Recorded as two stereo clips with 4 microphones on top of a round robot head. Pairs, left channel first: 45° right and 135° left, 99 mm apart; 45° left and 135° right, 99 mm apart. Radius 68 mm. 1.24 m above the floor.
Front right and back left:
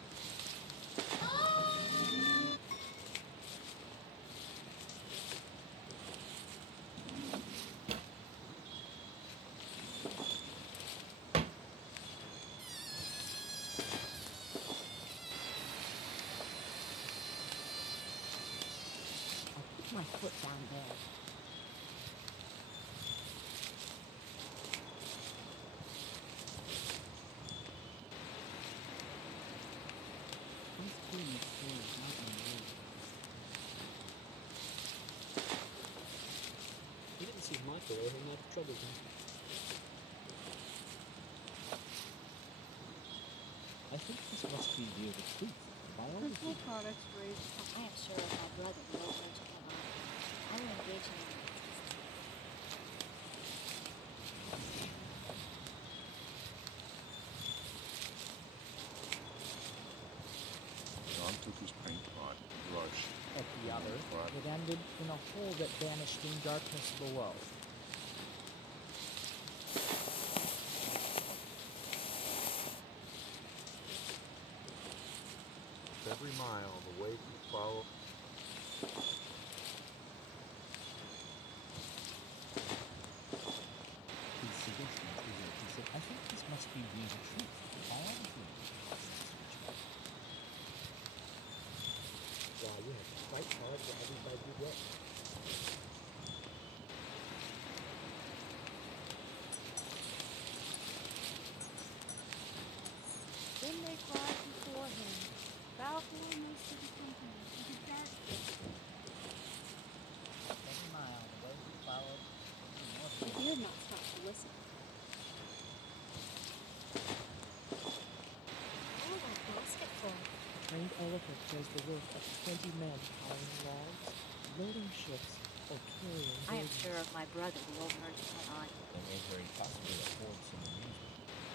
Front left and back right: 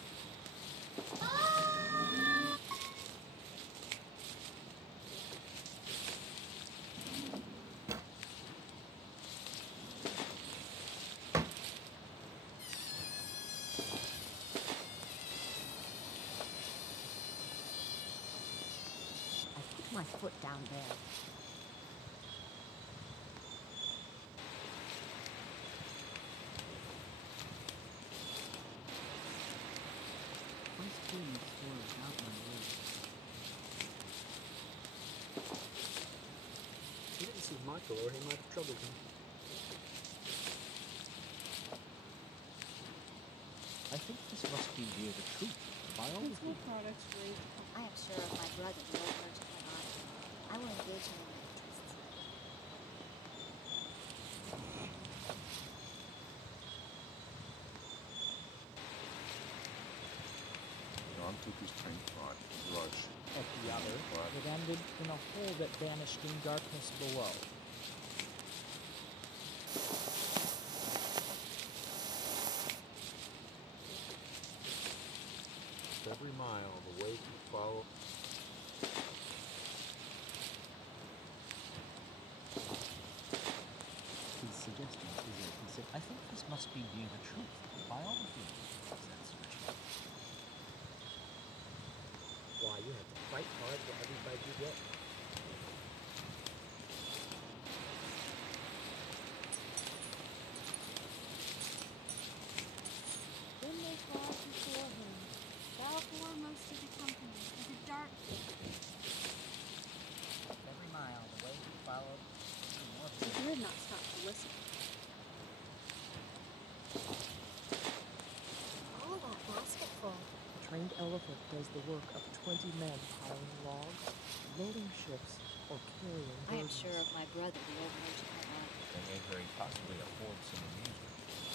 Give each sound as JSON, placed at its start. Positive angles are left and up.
{"t": 1.2, "sound": "a siren", "azimuth_deg": -90}
{"t": 2.7, "sound": "a piano", "azimuth_deg": -50}
{"t": 7.0, "sound": "a drawer", "azimuth_deg": 165}
{"t": 12.6, "sound": "a squeak", "azimuth_deg": 45}
{"t": 19.6, "sound": "a woman speaking", "azimuth_deg": -15}
{"t": 30.8, "sound": "a man speaking", "azimuth_deg": -80}
{"t": 37.2, "sound": "a man speaking", "azimuth_deg": -65}
{"t": 43.9, "sound": "a man speaking", "azimuth_deg": -35}
{"t": 46.1, "sound": "a woman speaking", "azimuth_deg": -125}
{"t": 47.7, "sound": "a woman speaking", "azimuth_deg": -10}
{"t": 54.3, "sound": "a whoosh", "azimuth_deg": -65}
{"t": 61.2, "sound": "a man speaking", "azimuth_deg": 95}
{"t": 63.4, "sound": "a man speaking", "azimuth_deg": 0}
{"t": 69.7, "sound": "a whoosh", "azimuth_deg": -85}
{"t": 75.9, "sound": "a man speaking", "azimuth_deg": 10}
{"t": 84.4, "sound": "a man speaking", "azimuth_deg": -40}
{"t": 85.9, "sound": "a man speaking", "azimuth_deg": -35}
{"t": 92.6, "sound": "a man speaking", "azimuth_deg": -65}
{"t": 99.5, "sound": "cutlery clinking", "azimuth_deg": -110}
{"t": 103.6, "sound": "a woman speaking", "azimuth_deg": 30}
{"t": 106.1, "sound": "a woman speaking", "azimuth_deg": -45}
{"t": 108.3, "sound": "knocking", "azimuth_deg": -110}
{"t": 110.5, "sound": "a man speaking", "azimuth_deg": -5}
{"t": 113.2, "sound": "a woman speaking", "azimuth_deg": -10}
{"t": 118.9, "sound": "a woman speaking", "azimuth_deg": -80}
{"t": 120.5, "sound": "a woman speaking", "azimuth_deg": -70}
{"t": 126.5, "sound": "a woman speaking", "azimuth_deg": 25}
{"t": 128.9, "sound": "a man speaking", "azimuth_deg": -35}